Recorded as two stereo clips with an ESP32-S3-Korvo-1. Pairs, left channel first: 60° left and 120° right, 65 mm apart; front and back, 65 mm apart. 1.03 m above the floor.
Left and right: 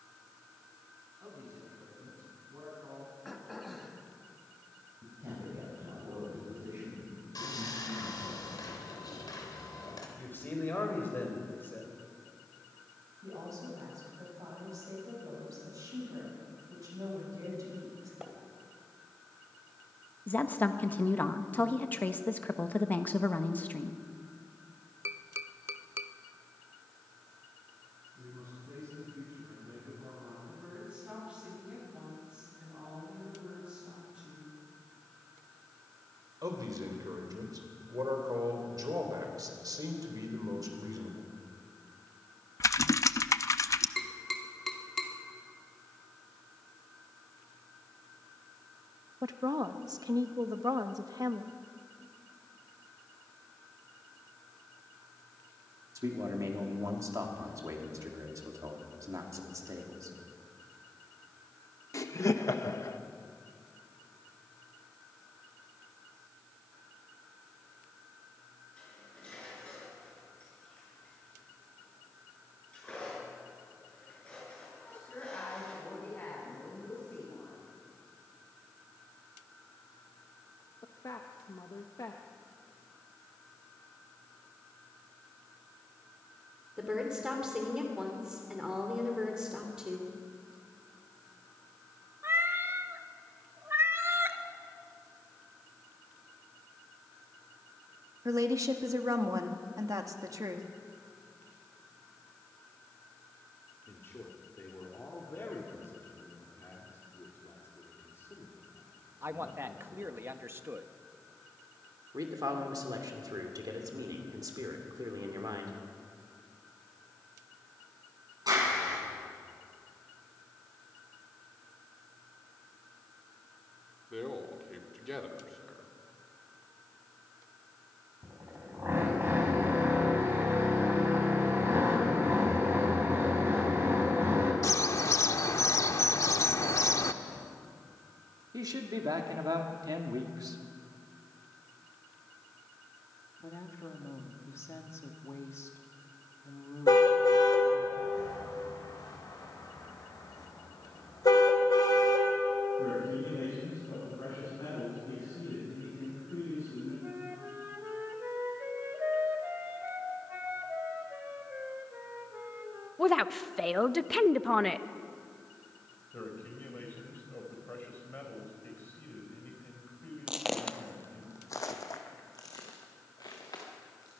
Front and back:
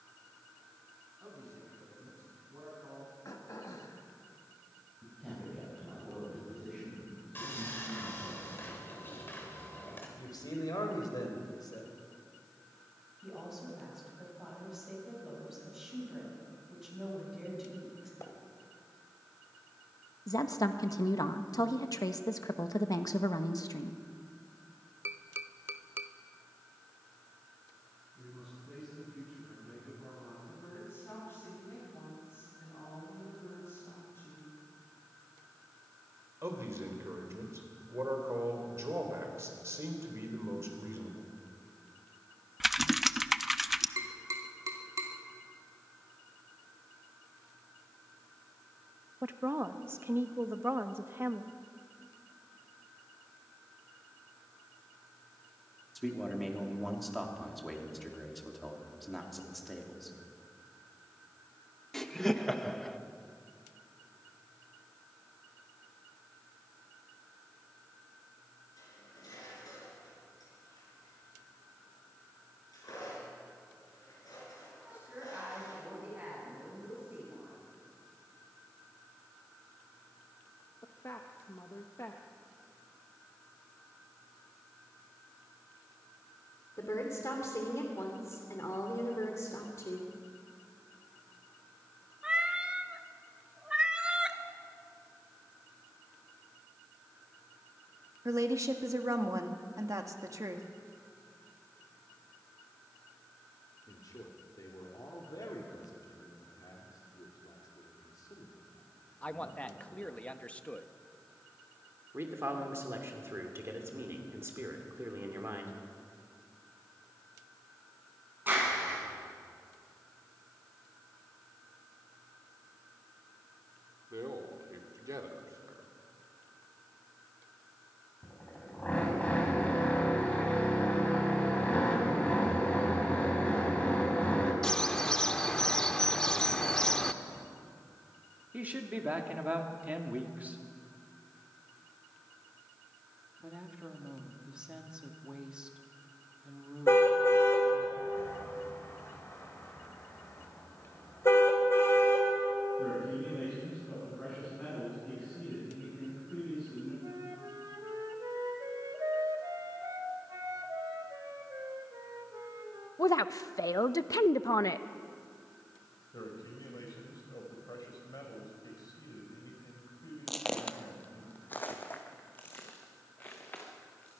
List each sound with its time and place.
1.2 s a man speaking: 150° right, 9.5 m
3.2 s throat clearing: 30° right, 2.0 m
5.0 s a man speaking: 95° right, 6.5 m
7.3 s sawing: 55° left, 3 m
10.2 s a man speaking: 5° left, 4 m
13.2 s a woman speaking: 95° right, 7.5 m
18.2 s a splash: 45° right, 2.5 m
20.3 s a woman speaking: straight ahead, 1.2 m
25.1 s tapping: 145° right, 0.9 m
28.1 s a man speaking: 95° right, 9 m
30.5 s a woman speaking: 45° right, 8 m
36.4 s a man speaking: 135° right, 3.5 m
42.6 s typing on a keyboard: 95° left, 0.6 m
44.0 s tapping: 145° left, 3 m
49.2 s a woman speaking: 130° right, 1.1 m
56.0 s a man speaking: 90° right, 3 m
61.9 s laughter: 80° left, 1.2 m
68.8 s cutlery clinking: 10° right, 7.5 m
74.8 s a woman speaking: 115° left, 6 m
80.8 s a woman speaking: 40° left, 1.2 m
86.8 s a woman speaking: 40° right, 2.5 m
92.2 s a cat meowing: 115° right, 1.2 m
98.2 s a woman speaking: 150° right, 1.7 m
103.9 s a man speaking: 10° left, 3 m
109.2 s a man speaking: 70° right, 1.1 m
112.1 s a man speaking: 135° right, 3 m
118.5 s a clap: 125° right, 8 m
124.1 s a man speaking: 150° left, 2 m
128.2 s a drill: 70° right, 4 m
134.6 s a bird: 75° left, 0.8 m
138.5 s a man speaking: 115° right, 2 m
143.4 s a woman speaking: 105° left, 2 m
146.9 s a car horn: 45° left, 3 m
152.8 s a man speaking: 70° left, 9 m
157.0 s a flute: 175° right, 1.9 m
163.0 s a woman speaking: 25° right, 0.6 m
166.1 s a man speaking: straight ahead, 4 m
170.3 s footsteps: 85° right, 1.0 m; by 174.1 s 60° left, 5 m